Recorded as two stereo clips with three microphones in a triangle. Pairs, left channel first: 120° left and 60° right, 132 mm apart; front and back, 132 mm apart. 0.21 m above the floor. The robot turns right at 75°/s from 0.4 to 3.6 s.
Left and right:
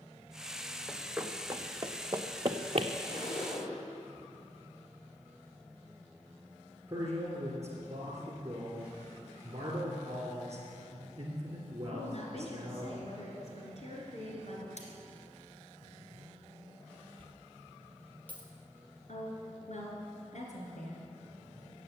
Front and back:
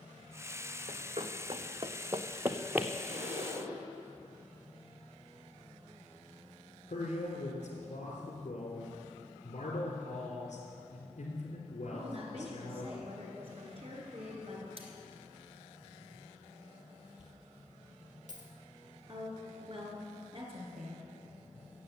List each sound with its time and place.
0.9 s running footsteps: 150° right, 1.3 m; by 2.9 s 90° right, 1.3 m
3.0 s a zipper: 130° left, 4.5 m; by 3.8 s 175° left, 4.5 m
6.9 s a man speaking: 5° left, 3 m
11.9 s a woman speaking: 145° left, 4 m
14.8 s cutlery clinking: 140° left, 2.0 m
17.2 s a dropped coin: 165° right, 2 m
19.1 s a woman speaking: 135° left, 3.5 m